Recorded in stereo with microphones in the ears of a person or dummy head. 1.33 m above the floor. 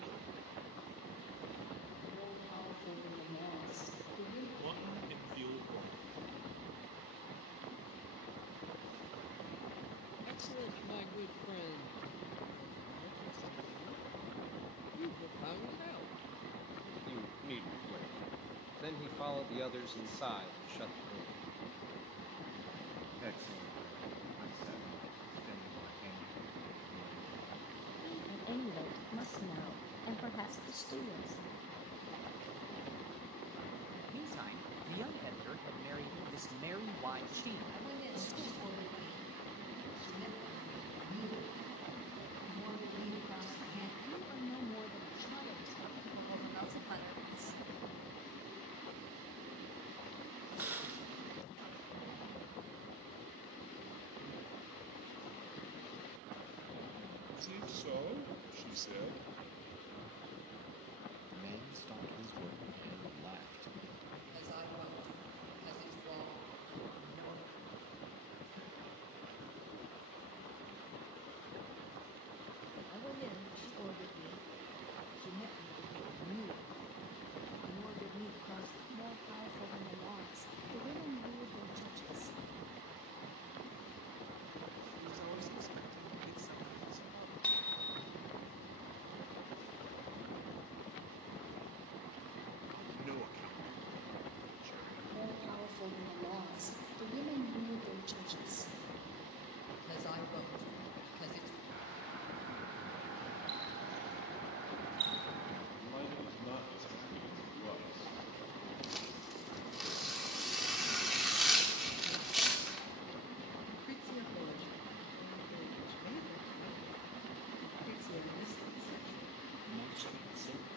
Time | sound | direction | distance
2.1 | a woman speaking | 30° left (ahead or behind) | 4.5 m
4.6 | a man speaking | 65° right (ahead or behind) | 1.9 m
10.3 | a woman speaking | 40° left (ahead or behind) | 0.8 m
17.1 | a man speaking | centre (ahead or behind) | 1.2 m
23.2 | a man speaking | 10° right (ahead or behind) | 1.9 m
28.0 | a woman speaking | 20° left (ahead or behind) | 1.4 m
34.1 | a man speaking | 10° right (ahead or behind) | 1.3 m
37.7 | a woman speaking | 10° right (ahead or behind) | 9.5 m
44.0 | a woman speaking | 15° left (ahead or behind) | 1.7 m
46.1 | a woman speaking | 80° right | 3 m
50.6 | a gunshot | 10° right (ahead or behind) | 3 m
57.3 | a man speaking | 50° right (ahead or behind) | 2 m
61.3 | a man speaking | 15° right (ahead or behind) | 1.2 m
64.1 | a woman speaking | 45° right (ahead or behind) | 6 m
66.9 | a man speaking | 75° right (ahead or behind) | 6 m
72.9 | a woman speaking | 10° left (ahead or behind) | 1.3 m
78.9 | a woman speaking | 15° right (ahead or behind) | 0.8 m
85.0 | a woman speaking | 75° right (ahead or behind) | 2 m
87.4 | hammering | 10° left (ahead or behind) | 1.0 m
92.7 | a man speaking | 50° right (ahead or behind) | 1.7 m
95.1 | a woman speaking | 30° right (ahead or behind) | 4 m
99.7 | a woman speaking | 45° left (ahead or behind) | 5.5 m
101.7 | a doorbell | 50° right (ahead or behind) | 9.5 m
105.7 | a man speaking | 30° left (ahead or behind) | 3 m
108.8 | tearing paper | centre (ahead or behind) | 4 m
113.7 | a woman speaking | 55° left (ahead or behind) | 2.5 m
119.7 | a man speaking | 30° right (ahead or behind) | 2 m